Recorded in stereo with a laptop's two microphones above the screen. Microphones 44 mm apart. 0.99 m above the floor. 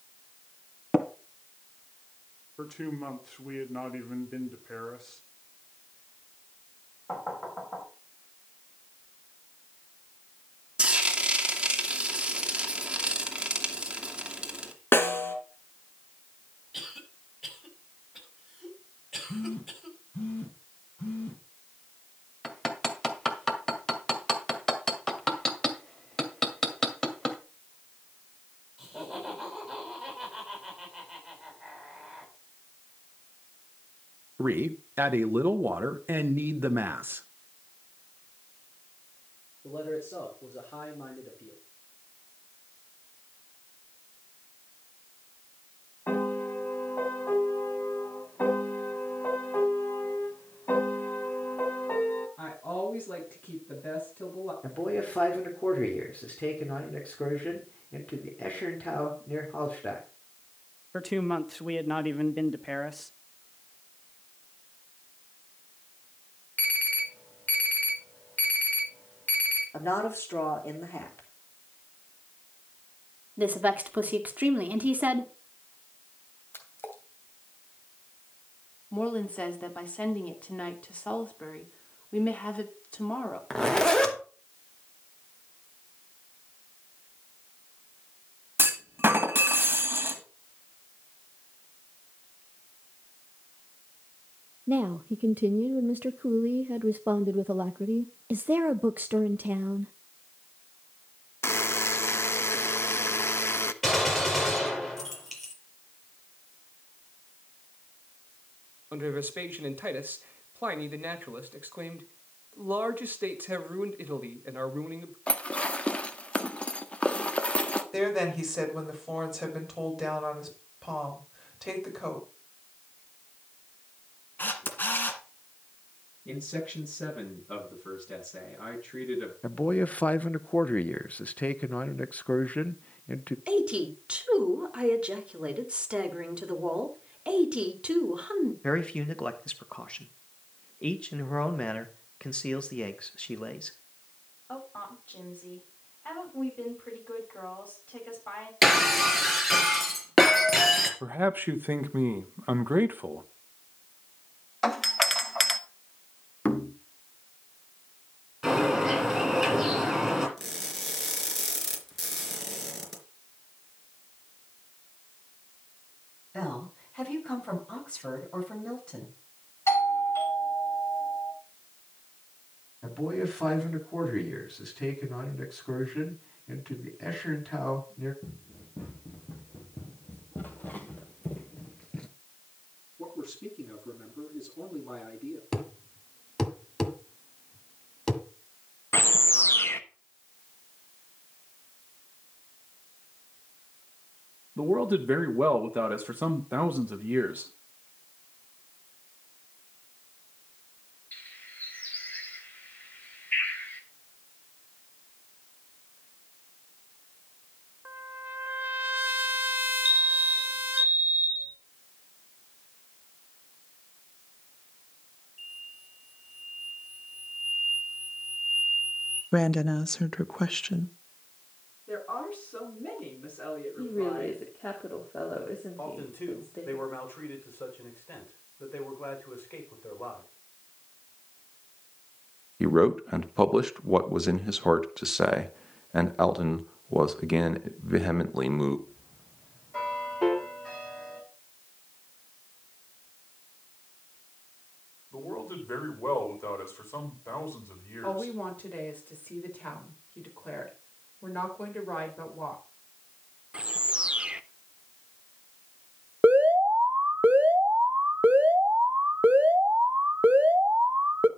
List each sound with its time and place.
0.9 s tapping: 20° right (ahead or behind), 1.6 m
2.6 s a man speaking: 10° left (ahead or behind), 2.5 m
7.1 s knocking: 15° left (ahead or behind), 4 m
10.8 s frying: 25° right (ahead or behind), 2.5 m
14.9 s a snare drum: 60° left (ahead or behind), 3 m
16.7 s a cough: centre (ahead or behind), 5.5 m
19.3 s a phone buzzing: 35° left (ahead or behind), 5.5 m
22.4 s hammering: 10° left (ahead or behind), 2 m
28.8 s laughter: centre (ahead or behind), 6 m
34.4 s a man speaking: 55° right (ahead or behind), 0.7 m
39.6 s a man speaking: 50° left (ahead or behind), 3.5 m
46.1 s a piano: 55° left (ahead or behind), 2 m
52.4 s a woman speaking: 35° left (ahead or behind), 6 m
54.6 s a man speaking: 30° left (ahead or behind), 3.5 m
60.9 s a man speaking: 5° left (ahead or behind), 0.6 m
66.6 s an alarm: 40° left (ahead or behind), 4 m
69.7 s a woman speaking: 75° left (ahead or behind), 3 m
73.4 s a woman speaking: 40° right (ahead or behind), 2 m
76.5 s a splash: 55° left (ahead or behind), 2.5 m
78.9 s a woman speaking: 30° left (ahead or behind), 2.5 m
83.5 s a zipper: 15° left (ahead or behind), 2.5 m
88.6 s a clunk: 60° right (ahead or behind), 2 m
94.7 s a woman speaking: 45° right (ahead or behind), 0.5 m
101.4 s a buzzer: 75° left (ahead or behind), 0.7 m
103.8 s a gunshot: 5° left (ahead or behind), 9 m
108.9 s a man speaking: 45° right (ahead or behind), 1.3 m
115.3 s dishes clattering: 30° left (ahead or behind), 1.3 m
117.9 s a woman speaking: 5° right (ahead or behind), 5 m
124.4 s a camera shutter: 45° left (ahead or behind), 2 m
126.2 s a man speaking: 20° left (ahead or behind), 9 m
129.4 s a man speaking: 35° left (ahead or behind), 0.6 m
133.5 s a woman speaking: 25° right (ahead or behind), 3 m
138.6 s a man speaking: 25° left (ahead or behind), 0.9 m
144.5 s a woman speaking: 40° left (ahead or behind), 6.5 m
148.6 s breaking glass: centre (ahead or behind), 2.5 m
151.0 s a man speaking: 50° right (ahead or behind), 0.8 m
154.6 s a doorbell: 5° left (ahead or behind), 0.7 m
156.4 s knocking: 35° left (ahead or behind), 1.8 m
158.4 s a bird: 10° right (ahead or behind), 5.5 m
160.4 s crushing: 5° left (ahead or behind), 4 m
166.3 s a woman speaking: 20° left (ahead or behind), 6 m
169.7 s a doorbell: 65° left (ahead or behind), 4 m
172.8 s a man speaking: 10° left (ahead or behind), 7 m
178.2 s running footsteps: 50° left (ahead or behind), 4.5 m; by 182.1 s 15° left (ahead or behind), 1.1 m
183.0 s a man speaking: 15° left (ahead or behind), 9.5 m
185.5 s a thud: 10° left (ahead or behind), 1.6 m
188.9 s a bird: 65° left (ahead or behind), 1.0 m
194.6 s a man speaking: 40° right (ahead or behind), 0.9 m
201.1 s a bird: 40° left (ahead or behind), 3 m
207.8 s a trumpet: 45° right (ahead or behind), 0.8 m
209.8 s a fire alarm: 30° right (ahead or behind), 2.5 m
215.4 s an explosion: 5° left (ahead or behind), 3.5 m
219.3 s a woman speaking: 10° left (ahead or behind), 0.7 m
221.9 s a woman speaking: 30° left (ahead or behind), 8.5 m
223.8 s a woman speaking: 35° left (ahead or behind), 2 m
225.8 s a man speaking: 55° left (ahead or behind), 5 m
232.6 s a man speaking: 10° right (ahead or behind), 0.6 m
238.9 s a bell: 20° left (ahead or behind), 6.5 m
240.2 s a piano: 5° left (ahead or behind), 0.7 m
245.1 s a man speaking: 85° left, 3.5 m
248.0 s a woman speaking: 35° left (ahead or behind), 4 m
253.5 s a bird: 25° right (ahead or behind), 0.7 m
256.2 s an alarm: 40° right (ahead or behind), 0.7 m